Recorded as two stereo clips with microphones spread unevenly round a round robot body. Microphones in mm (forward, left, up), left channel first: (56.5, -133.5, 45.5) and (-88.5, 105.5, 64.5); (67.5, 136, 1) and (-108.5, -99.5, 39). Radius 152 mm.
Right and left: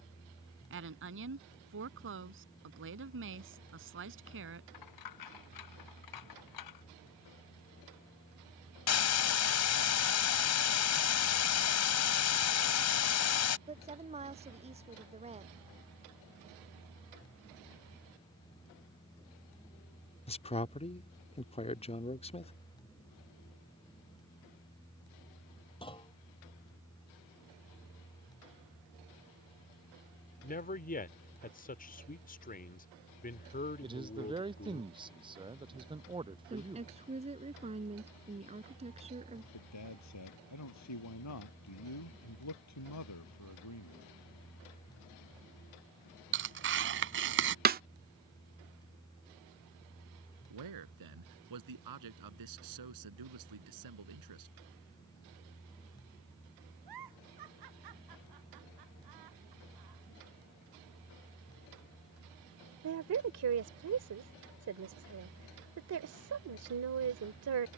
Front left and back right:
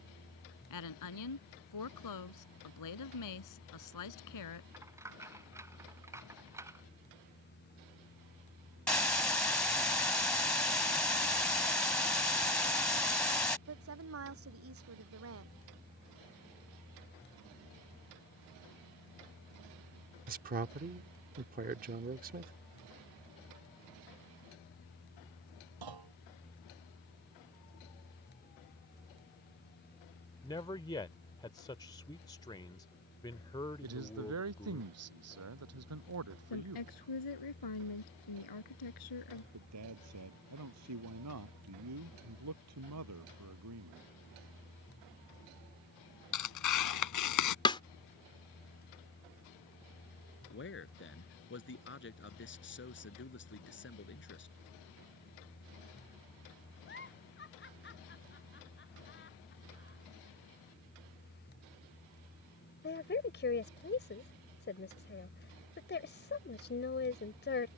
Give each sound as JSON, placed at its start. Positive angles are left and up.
{"t": 0.7, "sound": "a woman speaking", "azimuth_deg": 70}
{"t": 4.7, "sound": "a dropped coin", "azimuth_deg": -45}
{"t": 8.9, "sound": "a hiss", "azimuth_deg": -30}
{"t": 13.7, "sound": "a woman speaking", "azimuth_deg": -170}
{"t": 20.3, "sound": "a man speaking", "azimuth_deg": -85}
{"t": 25.8, "sound": "a clunk", "azimuth_deg": -130}
{"t": 30.4, "sound": "a man speaking", "azimuth_deg": -15}
{"t": 33.8, "sound": "a man speaking", "azimuth_deg": -165}
{"t": 36.5, "sound": "a woman speaking", "azimuth_deg": 50}
{"t": 39.5, "sound": "a man speaking", "azimuth_deg": -85}
{"t": 46.3, "sound": "tearing paper", "azimuth_deg": 70}
{"t": 47.6, "sound": "a snare drum", "azimuth_deg": 95}
{"t": 50.5, "sound": "a man speaking", "azimuth_deg": 105}
{"t": 56.9, "sound": "a giggle", "azimuth_deg": 110}
{"t": 62.8, "sound": "a woman speaking", "azimuth_deg": 100}